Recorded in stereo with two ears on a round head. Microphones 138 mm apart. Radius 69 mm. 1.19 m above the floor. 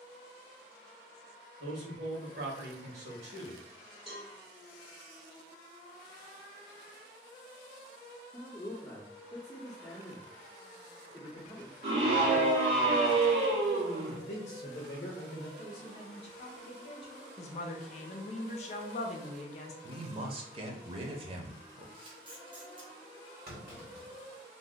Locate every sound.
1.6 s a man speaking: 85° right, 1.2 m
4.1 s a cowbell: centre (ahead or behind), 1.2 m
8.3 s a man speaking: 20° left (ahead or behind), 0.8 m
11.8 s a scream: 45° right (ahead or behind), 0.6 m
14.1 s a man speaking: 55° left (ahead or behind), 0.7 m
15.6 s a woman speaking: 45° left (ahead or behind), 1.0 m
17.4 s a woman speaking: 50° left (ahead or behind), 0.6 m
19.8 s a man speaking: 40° right (ahead or behind), 0.6 m
21.9 s a camera shutter: 35° right (ahead or behind), 1.1 m
23.5 s a clunk: 75° right (ahead or behind), 1.4 m